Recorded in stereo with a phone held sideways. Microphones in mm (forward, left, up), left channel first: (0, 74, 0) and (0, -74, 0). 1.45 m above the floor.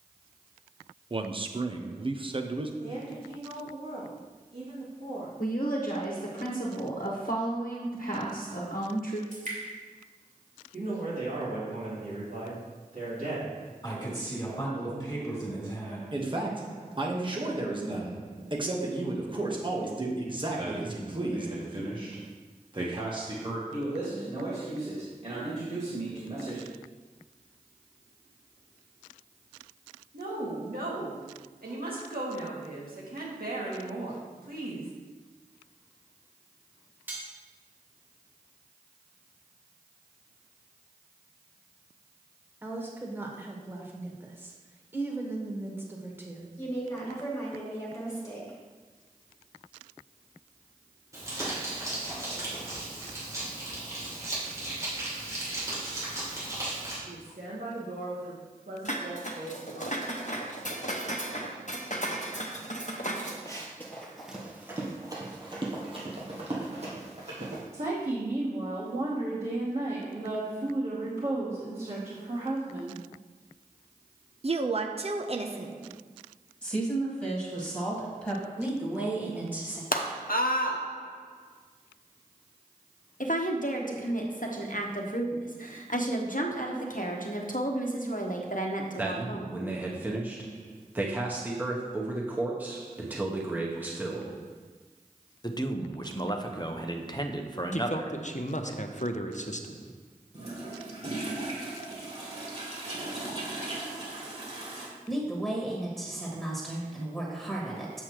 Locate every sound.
1.1 s a man speaking: 35° right (ahead or behind), 0.6 m
2.8 s a woman speaking: 40° right (ahead or behind), 2.5 m
5.4 s a woman speaking: 70° left (ahead or behind), 1.0 m
9.3 s dripping: 70° right (ahead or behind), 3 m
10.7 s a man speaking: 65° right (ahead or behind), 3 m
13.8 s a man speaking: 20° left (ahead or behind), 3.5 m
16.1 s a man speaking: 35° right (ahead or behind), 1.2 m
20.6 s a man speaking: 30° right (ahead or behind), 1.0 m
23.7 s a man speaking: 50° right (ahead or behind), 1.7 m
30.1 s a woman speaking: 80° right, 1.8 m
37.1 s cutlery clinking: 10° right (ahead or behind), 1.8 m
42.6 s a woman speaking: 15° right (ahead or behind), 1.2 m
46.6 s a woman speaking: 20° left (ahead or behind), 2.5 m
51.1 s crumpling: 20° right (ahead or behind), 3 m
57.1 s a woman speaking: 70° right (ahead or behind), 1.1 m
58.9 s dishes clattering: 55° left (ahead or behind), 0.8 m
63.5 s running footsteps: 20° left (ahead or behind), 1.5 m; by 67.6 s 50° right (ahead or behind), 3.5 m
67.7 s a woman speaking: 45° right (ahead or behind), 1.1 m
74.4 s a woman speaking: 45° right (ahead or behind), 0.6 m
76.6 s a woman speaking: 10° left (ahead or behind), 1.4 m
78.6 s a woman speaking: 10° right (ahead or behind), 1.8 m
79.9 s a scream: 75° left (ahead or behind), 0.9 m
83.2 s a woman speaking: 65° left (ahead or behind), 0.9 m
89.0 s a man speaking: 10° right (ahead or behind), 0.8 m
95.4 s a man speaking: 30° left (ahead or behind), 0.6 m
97.7 s a man speaking: 55° left (ahead or behind), 0.5 m
100.3 s a toilet flushing: 45° right (ahead or behind), 1.8 m
105.1 s a woman speaking: 5° left (ahead or behind), 1.3 m